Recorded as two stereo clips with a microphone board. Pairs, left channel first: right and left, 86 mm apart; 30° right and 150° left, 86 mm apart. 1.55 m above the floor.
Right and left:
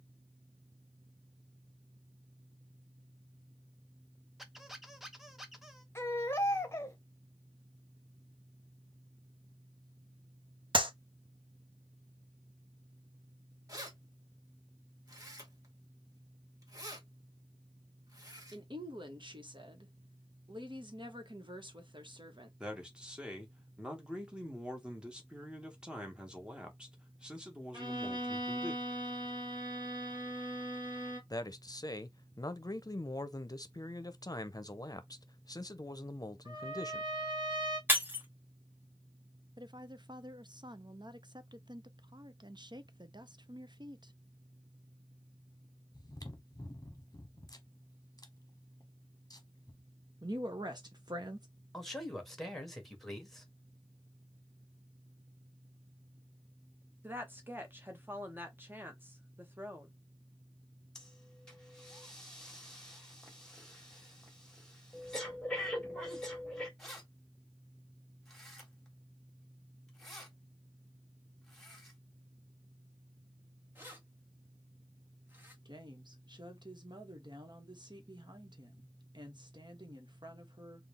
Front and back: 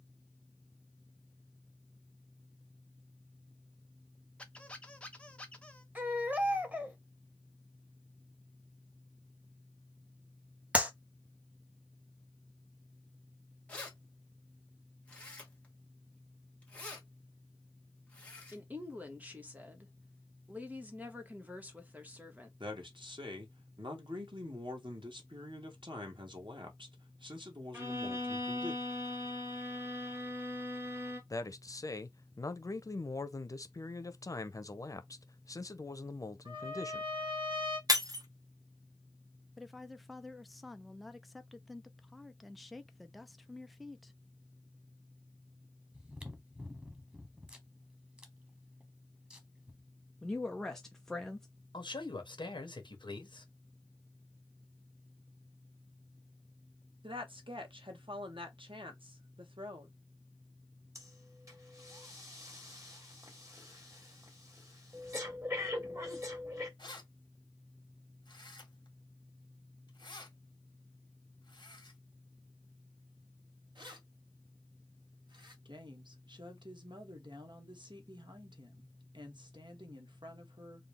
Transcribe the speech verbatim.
In England, she said, ladies never converse with their servant. That is to say, not greatly more than this period of time has elapsed since it was in a molten condition. That is to say, not greatly more than this period of time has elapsed since it was in a molten condition. But if either father or son will not accept it, then depart and shake the dust from your feet. When you were arrested, friends, I'll show you upstairs, if you please. To that sketch had fallen that chance, the throne. James shoved his mother down on the seat behind him, and standing in front of her,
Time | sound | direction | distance
4.4 | a squeak | 10° left | 0.7 m
6.0 | a baby crying | 140° right | 0.8 m
10.7 | a clap | 75° left | 0.9 m
13.7 | keys jangling | 45° left | 1.4 m
18.5 | a woman speaking | 80° left | 1.1 m
22.6 | a man speaking | 170° left | 1.3 m
27.7 | a violin | 95° left | 1.1 m
31.3 | a man speaking | 65° right | 0.6 m
36.5 | a trumpet | 125° left | 1.3 m
37.9 | breaking glass | 145° left | 1.2 m
39.6 | a woman speaking | 60° left | 0.6 m
45.9 | chewing | 135° right | 0.9 m
50.2 | a woman speaking | 55° left | 0.6 m
51.7 | a man speaking | straight ahead | 1.3 m
57.0 | a woman speaking | 160° left | 1.1 m
61.0 | breathing | 170° right | 1.5 m
66.8 | keys jangling | 5° right | 1.6 m
73.8 | keys jangling | 155° left | 1.5 m
75.7 | a woman speaking | 125° left | 1.2 m